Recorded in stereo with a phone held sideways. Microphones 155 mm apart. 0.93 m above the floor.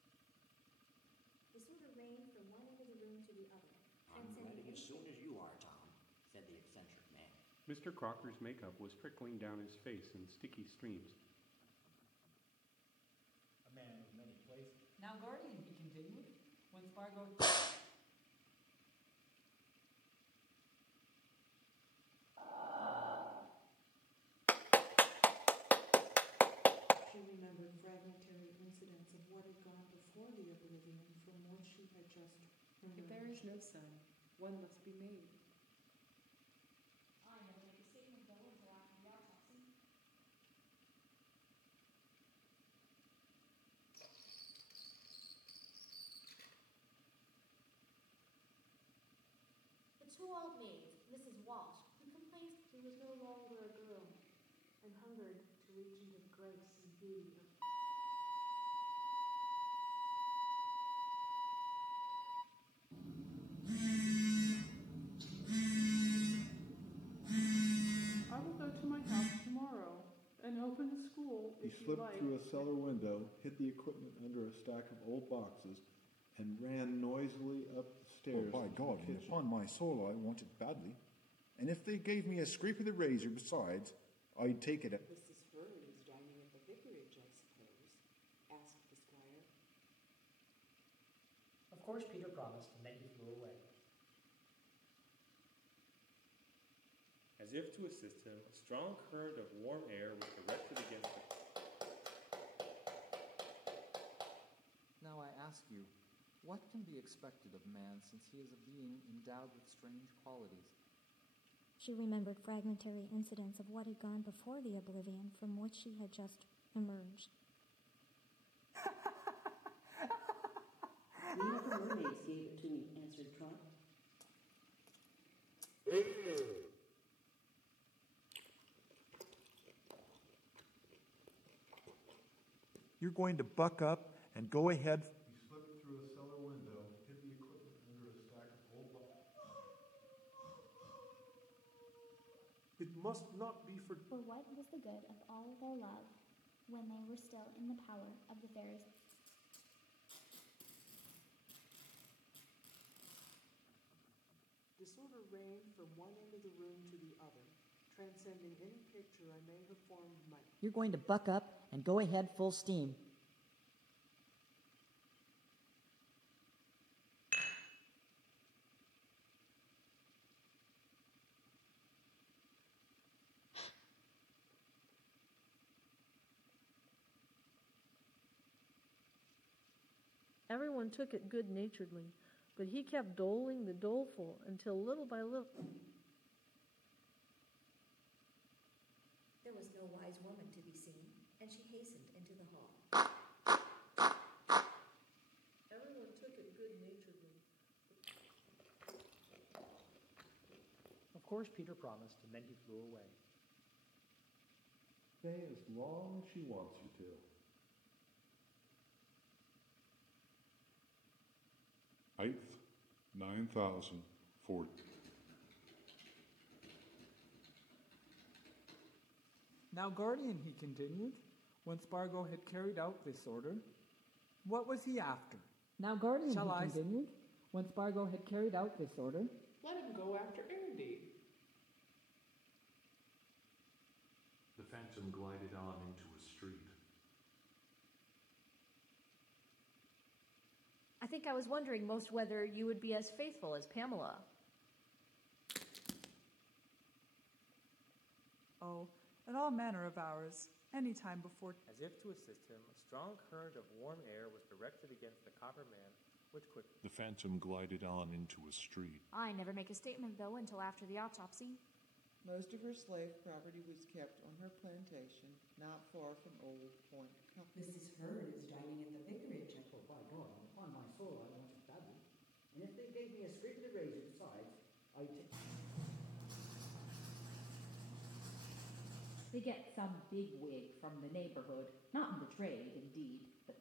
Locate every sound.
1.5 s a woman speaking: 75° left (ahead or behind), 3.5 m
4.1 s a man speaking: 45° left (ahead or behind), 2.5 m
7.7 s a man speaking: 10° left (ahead or behind), 1.3 m
13.7 s a man speaking: 15° right (ahead or behind), 5 m
15.0 s a man speaking: 5° left (ahead or behind), 5.5 m
17.4 s a crack: 30° left (ahead or behind), 1.1 m
22.4 s breathing: 45° right (ahead or behind), 2 m
24.5 s a clap: 10° left (ahead or behind), 0.6 m
27.0 s a woman speaking: 60° left (ahead or behind), 3 m
33.0 s a woman speaking: 70° right (ahead or behind), 2 m
37.2 s a woman speaking: 50° right (ahead or behind), 4.5 m
43.9 s cutlery clinking: 80° left, 2.5 m
50.0 s a woman speaking: 30° right (ahead or behind), 4.5 m
52.7 s a woman speaking: 25° right (ahead or behind), 3 m
57.6 s a violin: 10° left (ahead or behind), 1.0 m
62.9 s a phone buzzing: 30° right (ahead or behind), 10 m
68.3 s a woman speaking: 15° left (ahead or behind), 2 m
71.6 s a man speaking: 50° left (ahead or behind), 1.4 m
78.3 s a man speaking: 60° left (ahead or behind), 1.0 m
85.1 s a woman speaking: 50° right (ahead or behind), 3 m
91.7 s a man speaking: centre (ahead or behind), 5.5 m
97.4 s a man speaking: 70° right (ahead or behind), 2 m
100.2 s a clap: 30° right (ahead or behind), 3.5 m
105.0 s a man speaking: 25° right (ahead or behind), 1.5 m
111.8 s a woman speaking: 30° left (ahead or behind), 0.6 m
118.8 s laughter: 20° right (ahead or behind), 1.1 m
121.2 s a woman speaking: 50° left (ahead or behind), 2.5 m
124.2 s chewing: 25° left (ahead or behind), 1.0 m
125.9 s a blender: 10° right (ahead or behind), 1.2 m
128.3 s chewing: 50° right (ahead or behind), 1.8 m
133.0 s a man speaking: 15° left (ahead or behind), 0.5 m
135.3 s a man speaking: 5° left (ahead or behind), 8.5 m
139.1 s crying: 45° left (ahead or behind), 6.5 m
142.8 s a man speaking: 20° right (ahead or behind), 2 m
144.1 s a woman speaking: 40° left (ahead or behind), 2 m
148.9 s tape being pulled: 35° left (ahead or behind), 5 m
154.8 s a woman speaking: 20° left (ahead or behind), 2.5 m
160.6 s a man speaking: 25° right (ahead or behind), 0.5 m
167.3 s dishes clattering: 55° right (ahead or behind), 3 m
173.5 s a gasp: 40° left (ahead or behind), 0.9 m
180.5 s a woman speaking: 10° left (ahead or behind), 0.5 m
185.5 s a whoosh: 20° right (ahead or behind), 3 m
189.4 s a woman speaking: 80° right, 3.5 m
192.9 s a clap: 25° right (ahead or behind), 0.8 m
195.7 s a woman speaking: 85° right, 3.5 m
198.0 s chewing: 5° right (ahead or behind), 2.5 m
201.1 s a man speaking: 5° left (ahead or behind), 1.1 m
205.2 s a man speaking: 60° right (ahead or behind), 1.9 m
212.2 s a man speaking: 50° right (ahead or behind), 1.2 m
214.8 s typing on a keyboard: 80° left, 8.5 m
219.7 s a man speaking: 20° left (ahead or behind), 1.1 m
225.8 s a man speaking: 30° right (ahead or behind), 0.8 m
229.6 s a woman speaking: 50° left (ahead or behind), 3.5 m
234.6 s a man speaking: 5° right (ahead or behind), 3.5 m
241.0 s a woman speaking: 15° left (ahead or behind), 1.0 m
245.5 s a crack: centre (ahead or behind), 1.5 m
248.6 s a woman speaking: 15° right (ahead or behind), 0.9 m
251.7 s a man speaking: 20° left (ahead or behind), 1.3 m
256.8 s a man speaking: 50° right (ahead or behind), 0.5 m
259.1 s a woman speaking: 15° left (ahead or behind), 0.9 m
262.2 s a woman speaking: 55° right (ahead or behind), 1.6 m
267.6 s a woman speaking: 80° left, 6 m
269.7 s a man speaking: 65° left (ahead or behind), 2.5 m
275.3 s writing: 30° right (ahead or behind), 7 m
279.3 s a woman speaking: 55° left (ahead or behind), 1.6 m